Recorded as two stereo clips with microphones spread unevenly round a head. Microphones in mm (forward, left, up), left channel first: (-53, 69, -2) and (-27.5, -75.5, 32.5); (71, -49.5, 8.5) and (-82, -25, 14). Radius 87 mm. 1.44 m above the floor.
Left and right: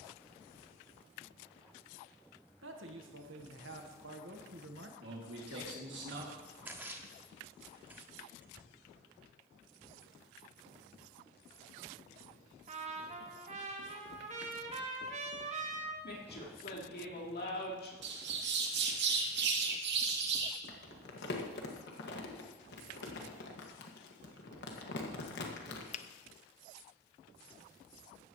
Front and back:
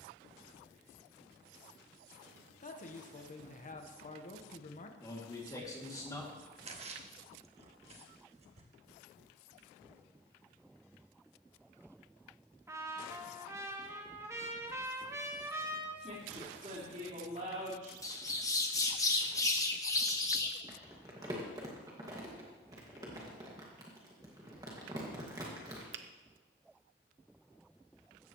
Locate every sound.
2.6 s a man speaking: 50° right, 1.2 m
5.0 s a man speaking: 80° right, 2.5 m
6.7 s a splash: 150° right, 1.4 m
12.7 s a trumpet: 120° right, 1.7 m
16.0 s a woman speaking: 115° left, 4 m
18.0 s a bird: 80° right, 1.5 m
20.7 s crumpling: 100° left, 1.9 m
25.9 s a finger snap: 140° left, 0.8 m